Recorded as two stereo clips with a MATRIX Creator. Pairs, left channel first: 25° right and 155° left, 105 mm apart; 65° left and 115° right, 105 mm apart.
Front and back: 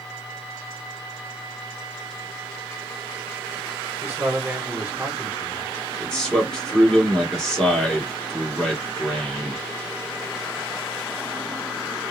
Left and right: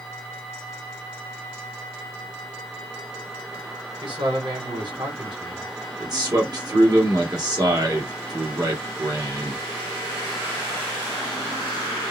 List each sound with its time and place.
4.0 s a man speaking: 130° right, 1.6 m
6.0 s a man speaking: 105° right, 1.1 m